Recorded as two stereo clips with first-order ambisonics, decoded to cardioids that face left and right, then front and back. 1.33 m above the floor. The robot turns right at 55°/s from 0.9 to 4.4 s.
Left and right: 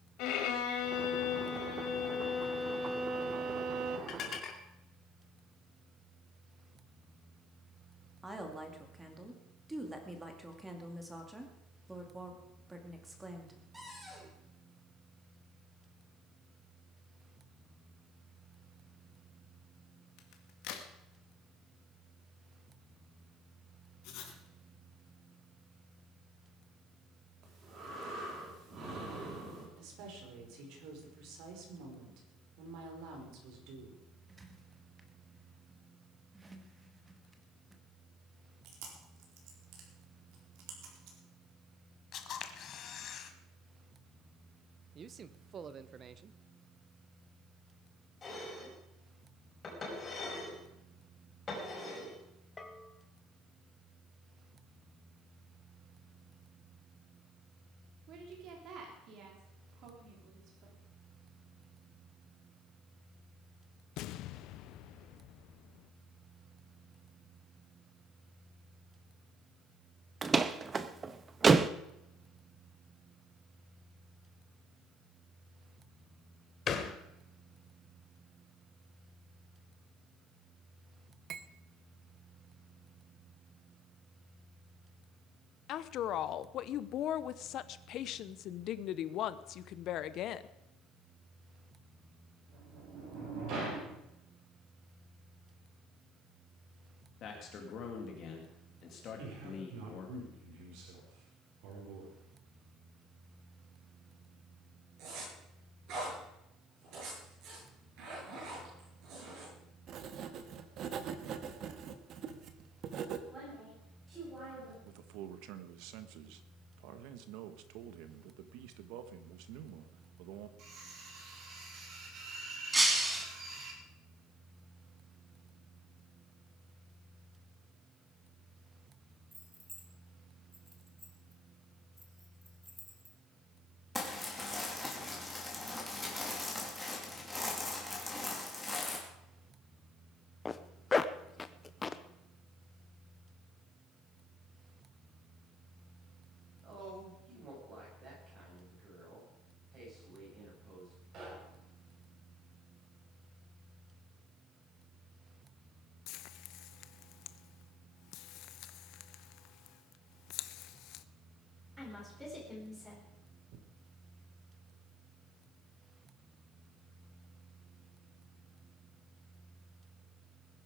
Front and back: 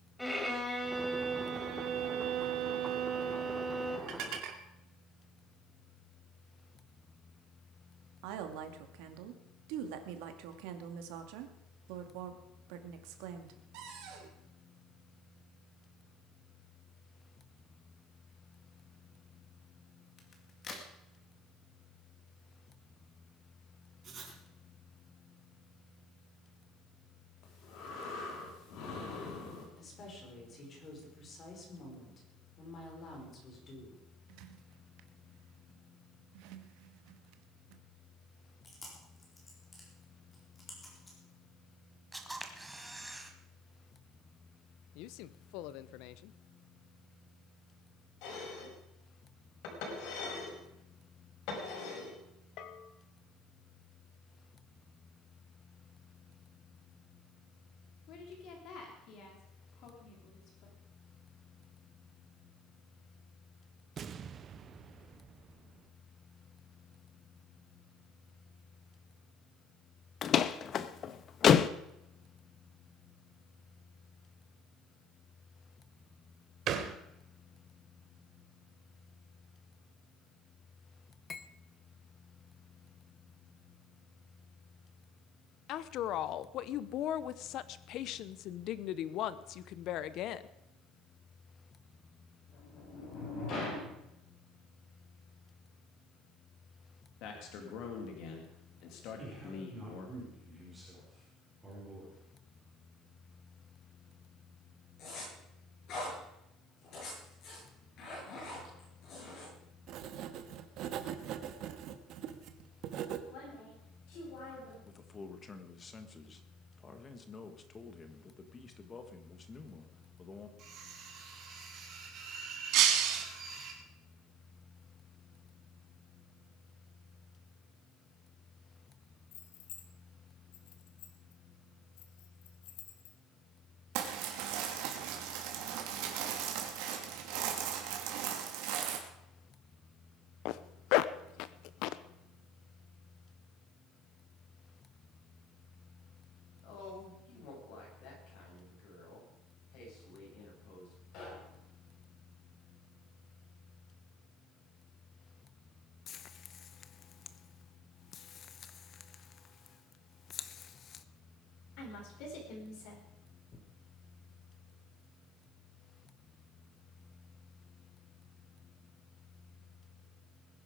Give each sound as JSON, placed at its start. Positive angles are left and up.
{"t": 0.2, "sound": "a violin", "azimuth_deg": 85, "distance_m": 1.8}
{"t": 4.1, "sound": "dishes clattering", "azimuth_deg": 135, "distance_m": 2.0}
{"t": 8.2, "sound": "a woman speaking", "azimuth_deg": -170, "distance_m": 2.0}
{"t": 13.7, "sound": "a cupboard door", "azimuth_deg": -170, "distance_m": 4.5}
{"t": 20.2, "sound": "a crack", "azimuth_deg": 60, "distance_m": 2.0}
{"t": 24.0, "sound": "writing", "azimuth_deg": 120, "distance_m": 4.5}
{"t": 27.4, "sound": "breathing", "azimuth_deg": -35, "distance_m": 3.5}
{"t": 29.8, "sound": "a woman speaking", "azimuth_deg": -65, "distance_m": 5.0}
{"t": 34.3, "sound": "a squeak", "azimuth_deg": -165, "distance_m": 1.3}
{"t": 38.6, "sound": "chewing", "azimuth_deg": -75, "distance_m": 4.0}
{"t": 42.1, "sound": "a camera shutter", "azimuth_deg": 95, "distance_m": 1.4}
{"t": 45.0, "sound": "a man speaking", "azimuth_deg": -25, "distance_m": 0.7}
{"t": 48.2, "sound": "dishes clattering", "azimuth_deg": 20, "distance_m": 5.0}
{"t": 52.6, "sound": "a bell", "azimuth_deg": 15, "distance_m": 1.3}
{"t": 58.1, "sound": "a woman speaking", "azimuth_deg": -45, "distance_m": 3.5}
{"t": 64.0, "sound": "an explosion", "azimuth_deg": 120, "distance_m": 0.6}
{"t": 70.2, "sound": "a door slam", "azimuth_deg": -30, "distance_m": 0.6}
{"t": 76.7, "sound": "a thud", "azimuth_deg": 140, "distance_m": 1.4}
{"t": 81.3, "sound": "cutlery clinking", "azimuth_deg": -55, "distance_m": 0.7}
{"t": 85.7, "sound": "a woman speaking", "azimuth_deg": 40, "distance_m": 0.7}
{"t": 92.5, "sound": "a sliding door", "azimuth_deg": -50, "distance_m": 8.0}
{"t": 97.2, "sound": "a man speaking", "azimuth_deg": 35, "distance_m": 2.5}
{"t": 99.2, "sound": "a man speaking", "azimuth_deg": -100, "distance_m": 4.5}
{"t": 105.0, "sound": "a zipper", "azimuth_deg": -50, "distance_m": 10.0}
{"t": 109.9, "sound": "writing", "azimuth_deg": -140, "distance_m": 1.2}
{"t": 113.3, "sound": "a woman speaking", "azimuth_deg": -20, "distance_m": 9.0}
{"t": 114.8, "sound": "a man speaking", "azimuth_deg": -70, "distance_m": 1.4}
{"t": 120.6, "sound": "cutlery clinking", "azimuth_deg": -130, "distance_m": 5.0}
{"t": 122.7, "sound": "breaking glass", "azimuth_deg": -170, "distance_m": 1.9}
{"t": 129.3, "sound": "keys jangling", "azimuth_deg": -5, "distance_m": 1.9}
{"t": 133.9, "sound": "crumpling", "azimuth_deg": 175, "distance_m": 3.0}
{"t": 140.4, "sound": "a zipper", "azimuth_deg": 15, "distance_m": 0.7}
{"t": 146.6, "sound": "a woman speaking", "azimuth_deg": -30, "distance_m": 9.0}
{"t": 151.1, "sound": "knocking", "azimuth_deg": -40, "distance_m": 7.5}
{"t": 156.1, "sound": "frying", "azimuth_deg": 55, "distance_m": 0.7}
{"t": 161.8, "sound": "a woman speaking", "azimuth_deg": -5, "distance_m": 5.0}
{"t": 163.5, "sound": "tearing paper", "azimuth_deg": -65, "distance_m": 2.0}